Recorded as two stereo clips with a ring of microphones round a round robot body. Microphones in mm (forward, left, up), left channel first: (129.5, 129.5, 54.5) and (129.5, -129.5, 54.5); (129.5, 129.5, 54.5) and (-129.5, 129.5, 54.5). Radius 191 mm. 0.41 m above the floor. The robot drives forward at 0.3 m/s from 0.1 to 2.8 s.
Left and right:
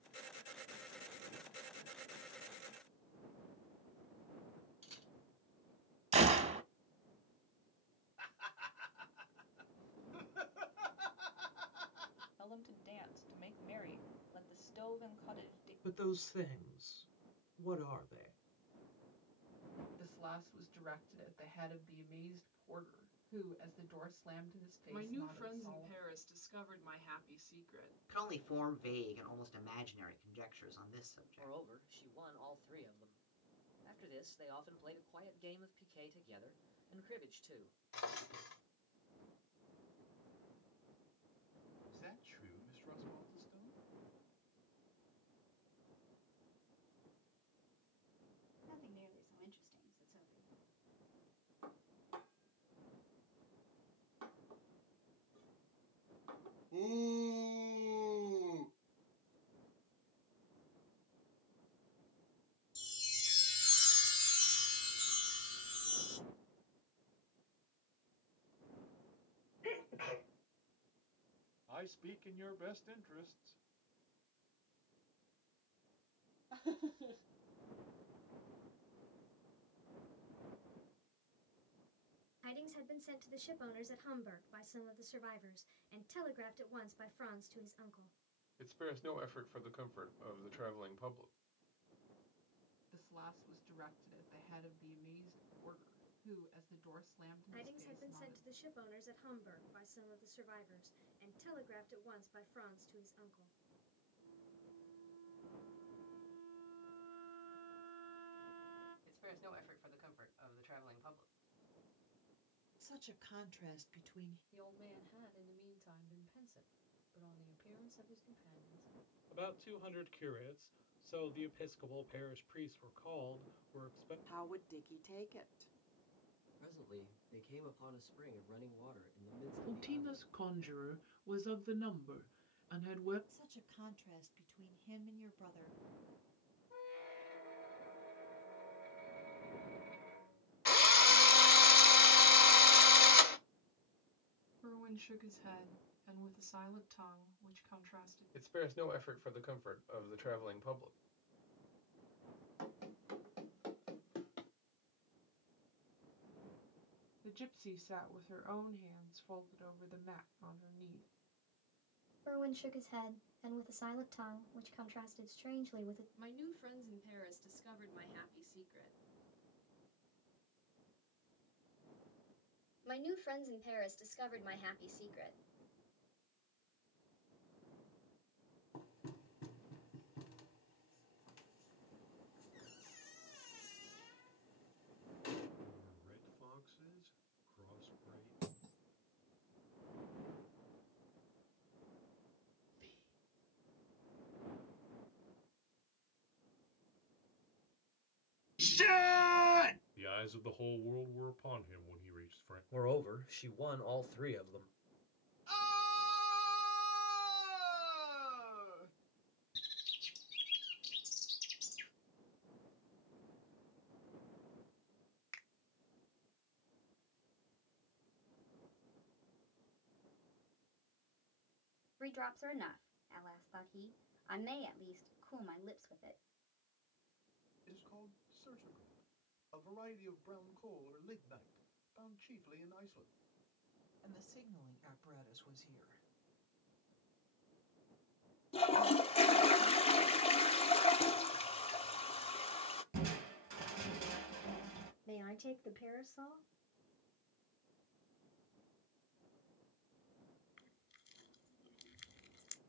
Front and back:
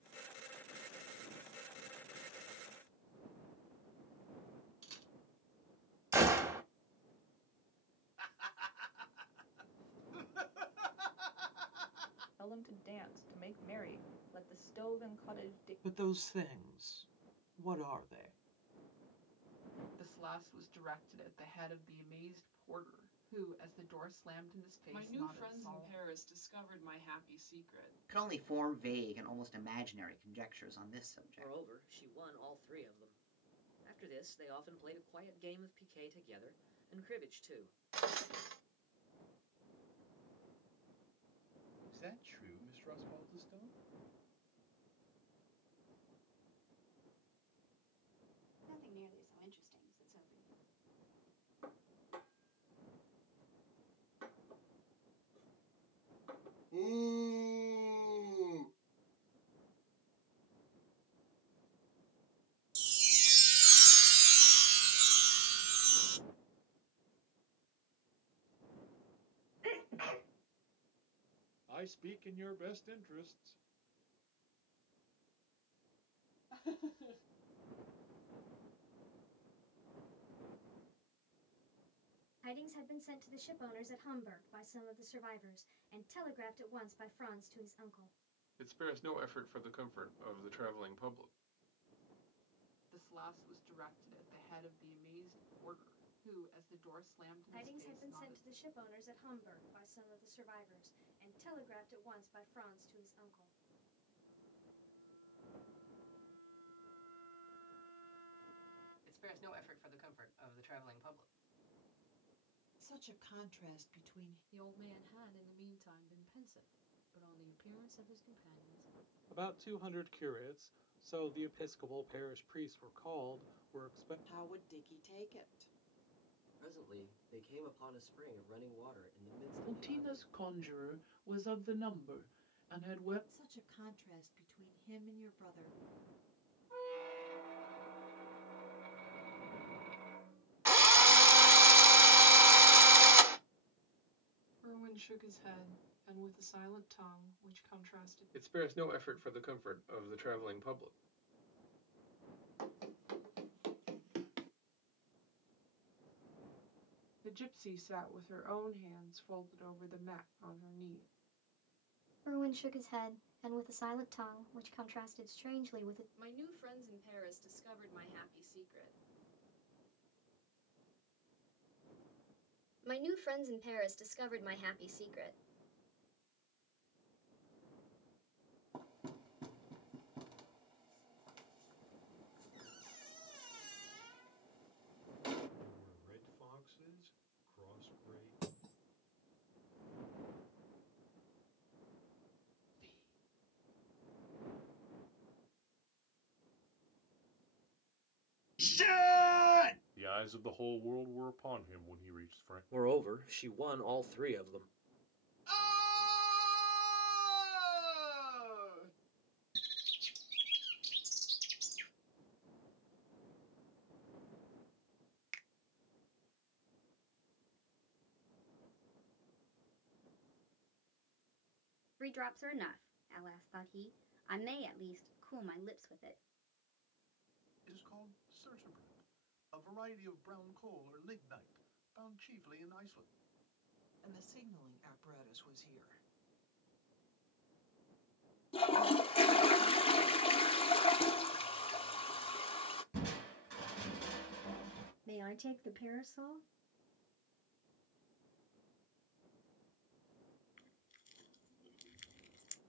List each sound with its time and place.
4.8 s a camera shutter: 160° right, 1.9 m
6.1 s a gunshot: 115° right, 0.8 m
8.2 s laughter: 175° right, 1.8 m
12.4 s a woman speaking: 70° left, 1.3 m
15.8 s a woman speaking: 120° left, 1.8 m
20.0 s a woman speaking: 170° right, 2.5 m
24.9 s a woman speaking: 155° right, 3.5 m
28.1 s a man speaking: 125° left, 2.0 m
31.4 s a man speaking: 155° right, 1.1 m
37.9 s a drawer: 135° left, 0.7 m
41.9 s a man speaking: 130° left, 2.0 m
48.7 s a woman speaking: 155° right, 3.5 m
51.6 s dishes clattering: 125° right, 3 m
56.7 s a shout: 125° right, 2.5 m
62.8 s a chime: 150° left, 0.5 m
69.6 s a sneeze: 150° left, 1.3 m
71.7 s a man speaking: 170° right, 1.2 m
76.5 s laughter: 45° right, 0.9 m
82.4 s a woman speaking: 120° right, 1.6 m
88.6 s a man speaking: 175° left, 1.4 m
92.9 s a woman speaking: 155° right, 2.5 m
97.5 s a woman speaking: 130° right, 1.9 m
104.2 s a flute: 135° right, 3 m
109.0 s a man speaking: 160° right, 4 m
112.8 s a woman speaking: 120° right, 1.8 m
114.5 s a woman speaking: 175° right, 1.7 m
119.3 s a man speaking: 115° left, 1.0 m
124.3 s a woman speaking: 20° left, 0.9 m
126.6 s a man speaking: 150° right, 3.5 m
129.7 s a woman speaking: 135° right, 1.5 m
133.3 s a woman speaking: 125° right, 2 m
136.7 s a squeak: 155° left, 1.4 m
140.7 s a drill: 105° left, 1.0 m
144.6 s a woman speaking: 155° right, 3.5 m
148.3 s a man speaking: 150° left, 1.7 m
152.6 s running footsteps: 155° right, 1.2 m; by 154.5 s 140° left, 0.5 m
157.2 s a woman speaking: 165° right, 2.5 m
162.2 s a woman speaking: 170° right, 2.5 m
166.1 s a woman speaking: 145° right, 1.9 m
172.8 s a woman speaking: 140° left, 1.9 m
178.7 s knocking: 110° left, 1.3 m
185.6 s a man speaking: 155° right, 3.5 m
188.4 s a dropped coin: 130° right, 2.5 m
192.7 s whispering: 115° right, 1.6 m
198.6 s a shout: 35° left, 1.3 m
200.0 s a man speaking: 110° left, 1.5 m
202.7 s a man speaking: 130° left, 1.3 m
205.5 s a scream: 160° right, 2.5 m
209.6 s a bird: 125° left, 1.9 m
215.3 s a finger snap: 160° left, 0.8 m
222.0 s a woman speaking: 165° right, 1.3 m
227.7 s a man speaking: 160° left, 2.5 m
234.0 s a woman speaking: 170° right, 1.8 m
238.5 s a toilet flushing: 45° left, 0.5 m
242.9 s crushing: 120° right, 1.6 m
245.1 s a woman speaking: 175° left, 1.5 m
250.6 s crushing: 55° left, 1.0 m